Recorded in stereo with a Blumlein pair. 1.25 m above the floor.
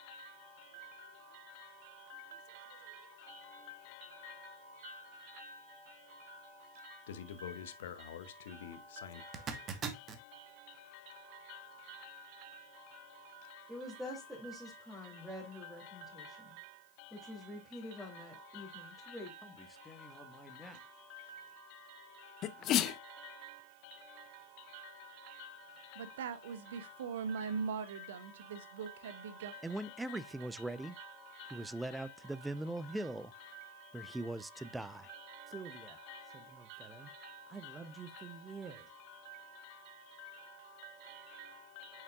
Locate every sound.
7.1 s a man speaking: 60° left, 1.0 m
9.3 s a zipper: 30° right, 1.1 m
13.7 s a woman speaking: 5° right, 2.5 m
19.4 s a man speaking: 5° left, 1.4 m
22.4 s a sneeze: 35° left, 0.8 m
25.9 s a woman speaking: 60° right, 1.0 m
29.6 s a man speaking: 5° right, 0.5 m
35.5 s a man speaking: 20° right, 0.8 m